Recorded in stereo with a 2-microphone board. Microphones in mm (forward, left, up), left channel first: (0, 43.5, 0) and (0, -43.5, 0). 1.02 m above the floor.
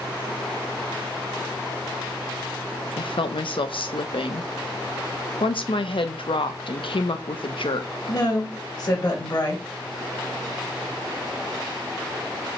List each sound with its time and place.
3.0 s a woman speaking: 75° left (ahead or behind), 0.6 m
8.1 s a woman speaking: 45° left (ahead or behind), 1.5 m